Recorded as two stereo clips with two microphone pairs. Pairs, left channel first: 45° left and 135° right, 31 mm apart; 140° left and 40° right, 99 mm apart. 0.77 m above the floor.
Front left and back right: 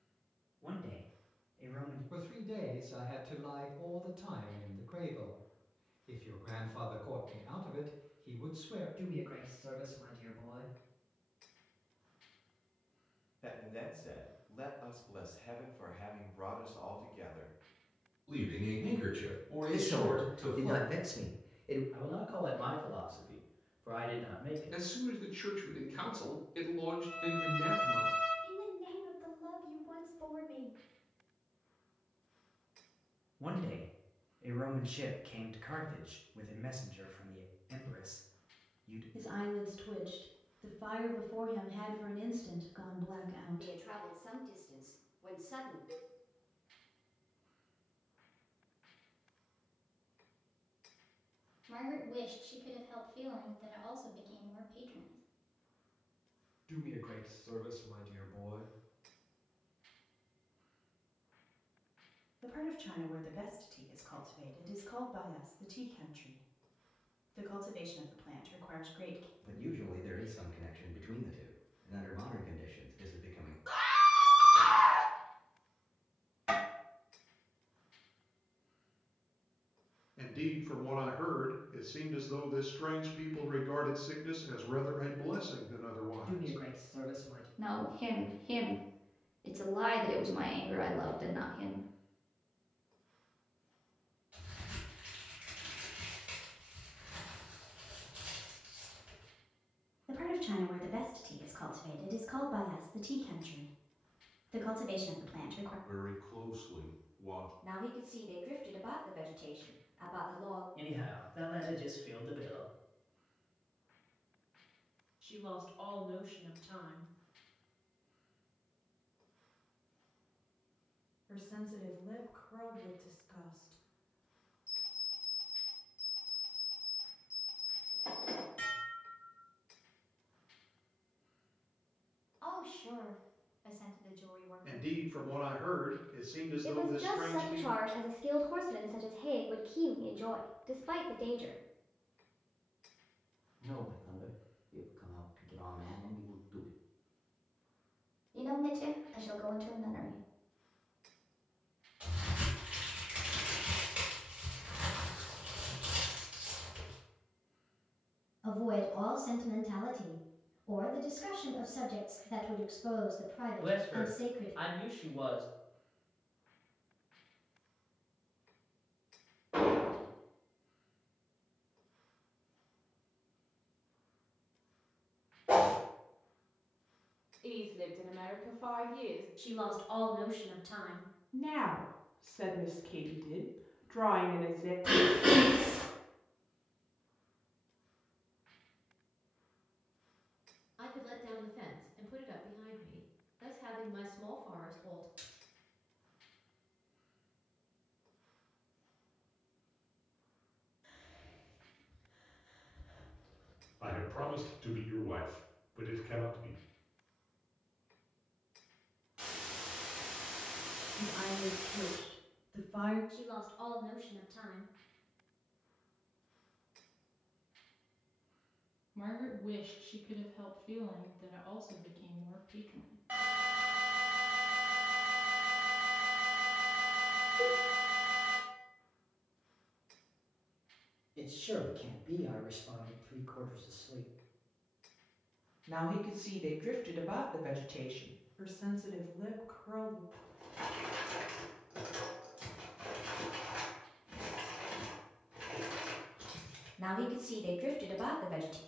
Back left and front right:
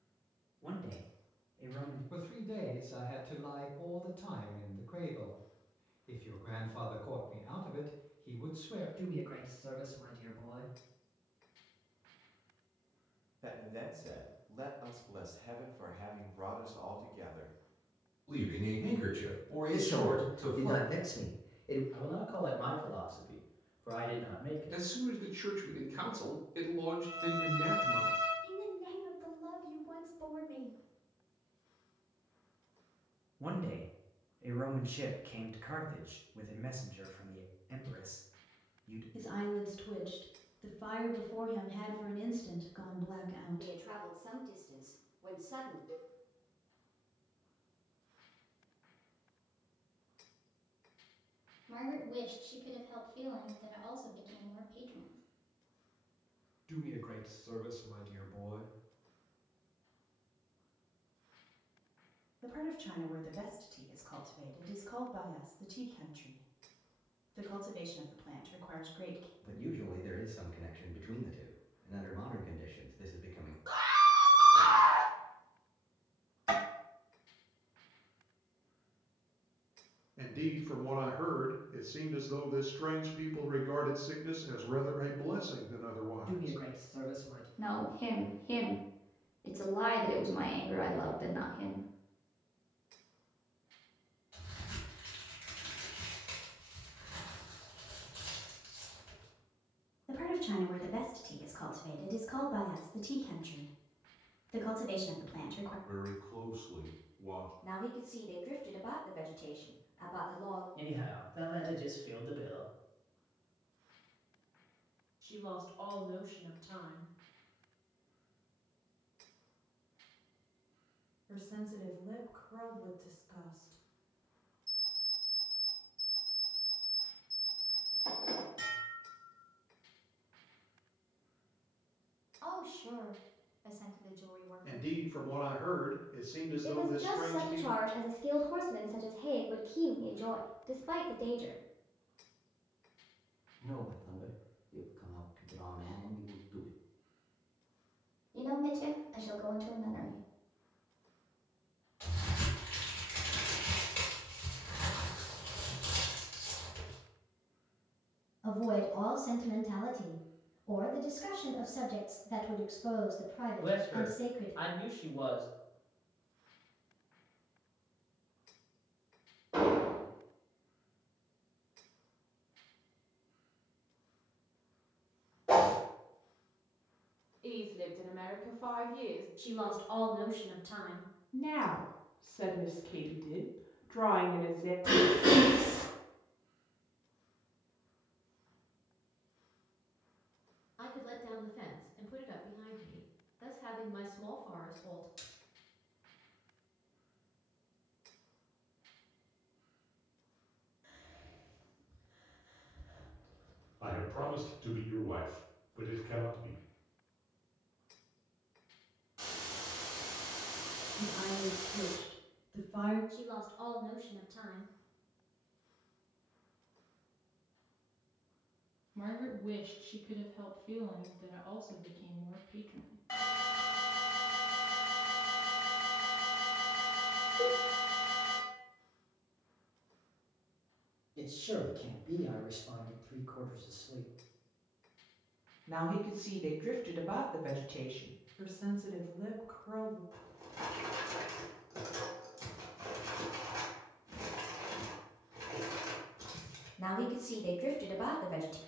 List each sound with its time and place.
0.6 s a man speaking: 125° right, 1.3 m; by 2.0 s 80° right, 2.0 m
2.1 s a man speaking: 170° right, 0.9 m
9.0 s a man speaking: 110° right, 1.5 m
13.4 s a man speaking: straight ahead, 0.7 m
18.3 s a man speaking: 90° right, 1.9 m
19.7 s a man speaking: 145° left, 0.5 m
21.9 s a man speaking: 160° right, 1.0 m
24.7 s a man speaking: straight ahead, 0.6 m
27.1 s a violin: 105° right, 0.6 m
28.4 s a woman speaking: 85° right, 1.8 m
33.4 s a man speaking: 95° right, 0.5 m
39.1 s a woman speaking: 145° right, 0.8 m
43.6 s a woman speaking: 25° right, 0.7 m
45.9 s a cowbell: 75° right, 1.7 m
51.7 s a woman speaking: 60° right, 1.3 m
56.7 s a man speaking: 50° left, 0.8 m
62.4 s a woman speaking: 35° right, 1.3 m
69.4 s a man speaking: 85° left, 0.9 m
73.7 s a scream: 60° right, 0.5 m
76.5 s tapping: 80° right, 1.8 m
80.2 s a man speaking: 5° right, 0.5 m
86.3 s a man speaking: 140° left, 1.1 m
87.6 s a woman speaking: 170° left, 0.6 m
94.3 s a crack: 105° right, 1.3 m
100.1 s a woman speaking: 160° right, 1.4 m
105.8 s a man speaking: 10° right, 0.7 m
107.6 s a woman speaking: 175° right, 0.9 m
110.8 s a man speaking: 70° right, 1.1 m
115.2 s a woman speaking: 70° right, 1.0 m
121.3 s a woman speaking: 15° right, 0.9 m
124.7 s an alarm clock: 95° right, 1.3 m
128.6 s dishes clattering: straight ahead, 0.7 m
132.4 s a woman speaking: 15° left, 0.6 m
134.6 s a man speaking: 160° right, 0.9 m
136.6 s a woman speaking: 90° right, 1.1 m
143.6 s a man speaking: 145° right, 1.1 m
148.3 s a woman speaking: 85° right, 1.8 m
152.0 s a crack: 160° right, 1.1 m
158.4 s a woman speaking: 85° left, 1.0 m
163.6 s a man speaking: 130° left, 0.7 m
169.5 s an explosion: 80° right, 1.2 m
175.5 s a whoosh: 135° right, 1.0 m
177.4 s a woman speaking: 95° right, 1.2 m
179.4 s a woman speaking: 30° right, 0.8 m
181.3 s a woman speaking: 120° left, 0.7 m
184.8 s throat clearing: 85° right, 1.7 m
190.8 s a woman speaking: straight behind, 0.9 m
195.2 s a splash: 130° right, 0.8 m
200.8 s whispering: 15° left, 0.7 m
203.8 s a man speaking: 45° right, 1.3 m
209.2 s a hiss: 80° right, 1.1 m
211.0 s a woman speaking: 105° right, 1.3 m
213.1 s a woman speaking: 10° right, 1.2 m
218.9 s a woman speaking: 20° left, 1.0 m
223.1 s an alarm: 160° right, 1.1 m
227.4 s a cowbell: 25° right, 0.6 m
231.2 s a man speaking: 75° right, 1.4 m
235.7 s a woman speaking: 105° right, 0.7 m
238.4 s a woman speaking: 15° right, 0.8 m
240.1 s a drawer: 90° right, 0.7 m
246.8 s a woman speaking: 175° left, 0.8 m